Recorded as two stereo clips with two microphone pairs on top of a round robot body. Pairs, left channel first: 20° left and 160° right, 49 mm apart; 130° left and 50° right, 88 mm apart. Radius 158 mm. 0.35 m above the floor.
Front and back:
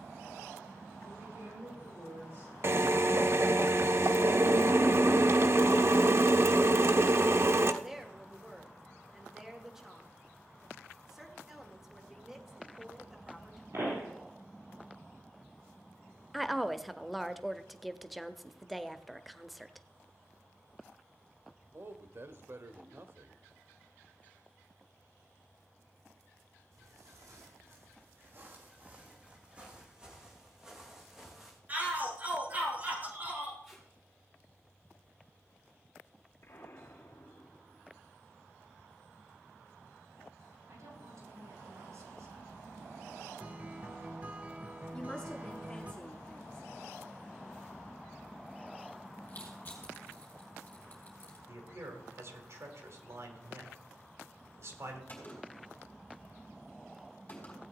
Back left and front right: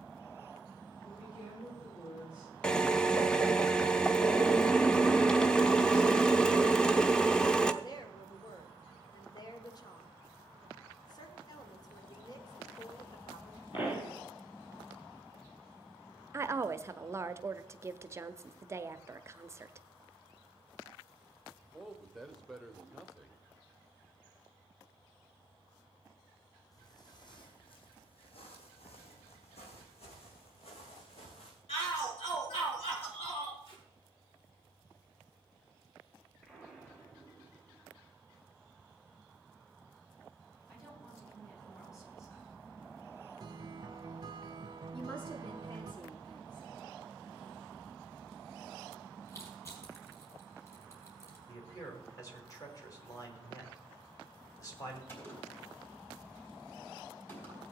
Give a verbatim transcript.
I always have a large order to give to Johnson's the day after a concert. Oh, but that is better than nothing. Ow! Ow! Ow! Ow! Ow! I don't want to commit suicide. You must have been fancying. The appearance as her treacherous blind neck, the spine of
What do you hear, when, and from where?
1.0 s a woman speaking: 175° left, 7 m
2.6 s a drill: 160° right, 0.9 m
7.8 s a woman speaking: 115° left, 2 m
13.7 s a pop: 165° left, 2.5 m
16.3 s a woman speaking: 65° right, 0.9 m
21.7 s a man speaking: 145° right, 1.1 m
26.7 s footsteps: 175° right, 1.5 m; by 31.6 s 115° left, 2.5 m
31.7 s a shout: 140° left, 7 m
33.6 s tape being pulled: 110° left, 4.5 m
36.4 s an explosion: 50° left, 2 m
40.7 s a woman speaking: 175° right, 6 m
43.4 s a guitar: 95° right, 0.5 m
44.9 s a woman speaking: 90° left, 5 m
49.3 s crushing: 70° left, 4.5 m
51.5 s a man speaking: 175° left, 3 m
55.1 s a gunshot: 70° left, 4 m